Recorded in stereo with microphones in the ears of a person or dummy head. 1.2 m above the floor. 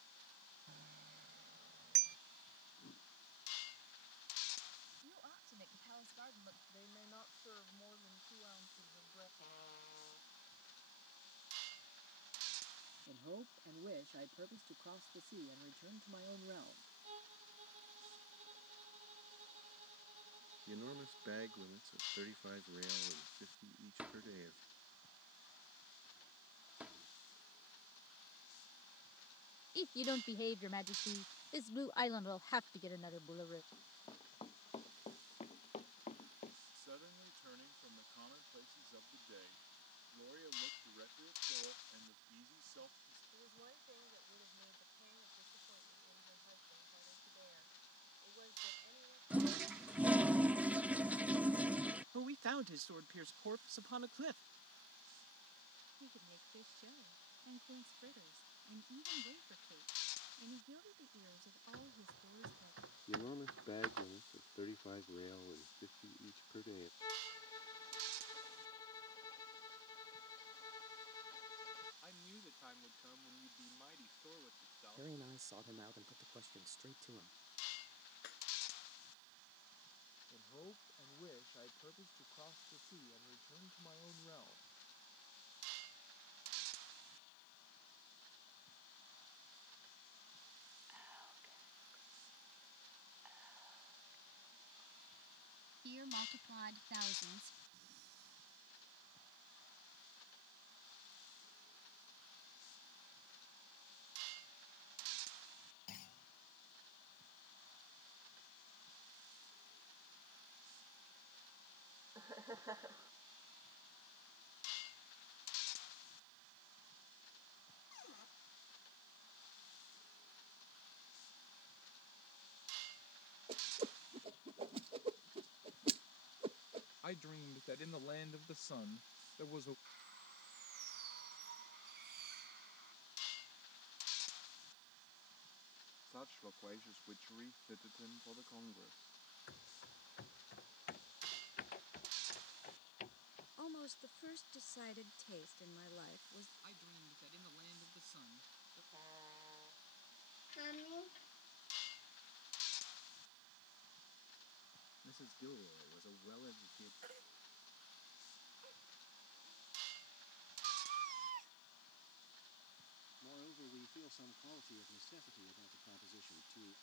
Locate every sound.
0.7 s a bicycle bell: 60° right (ahead or behind)
2.8 s a whoosh: 55° left (ahead or behind)
5.0 s a woman speaking: 70° right (ahead or behind)
6.7 s a woman speaking: 20° left (ahead or behind)
9.4 s a trumpet: 50° left (ahead or behind)
13.1 s a man speaking: 50° right (ahead or behind)
17.0 s a violin: 45° right (ahead or behind)
20.7 s a man speaking: 65° right (ahead or behind)
24.0 s a thud: centre (ahead or behind)
29.8 s a woman speaking: 20° left (ahead or behind)
33.7 s running footsteps: 20° left (ahead or behind); by 36.6 s 40° left (ahead or behind)
36.8 s a man speaking: 70° right (ahead or behind)
43.3 s a woman speaking: 60° right (ahead or behind)
49.3 s a toilet flushing: 5° right (ahead or behind)
52.1 s a man speaking: 85° right
56.0 s a woman speaking: 75° right (ahead or behind)
61.7 s running footsteps: 75° right (ahead or behind); by 64.1 s 80° right
63.1 s a man speaking: 35° left (ahead or behind)
67.0 s a violin: 25° left (ahead or behind)
72.0 s a man speaking: 5° left (ahead or behind)
75.0 s a man speaking: 20° right (ahead or behind)
78.2 s breaking glass: 65° left (ahead or behind)
80.3 s a man speaking: 25° left (ahead or behind)
90.9 s whispering: 15° right (ahead or behind)
95.8 s a woman speaking: 65° right (ahead or behind)
97.7 s breathing: 65° right (ahead or behind)
105.9 s a clunk: 50° left (ahead or behind)
112.2 s laughter: 15° right (ahead or behind)
117.9 s a cupboard door: 70° left (ahead or behind)
123.5 s a whoosh: 35° right (ahead or behind)
127.0 s a man speaking: 55° left (ahead or behind)
129.8 s a bird: 65° right (ahead or behind)
136.1 s a man speaking: 10° left (ahead or behind)
139.5 s running footsteps: 65° left (ahead or behind); by 143.5 s 40° left (ahead or behind)
143.6 s a woman speaking: 50° left (ahead or behind)
146.6 s a man speaking: 60° right (ahead or behind)
148.9 s a trumpet: 20° right (ahead or behind)
150.5 s a child speaking: 40° left (ahead or behind)
155.0 s a man speaking: 70° left (ahead or behind)
157.0 s a baby crying: 50° right (ahead or behind)
163.2 s a man speaking: 50° left (ahead or behind)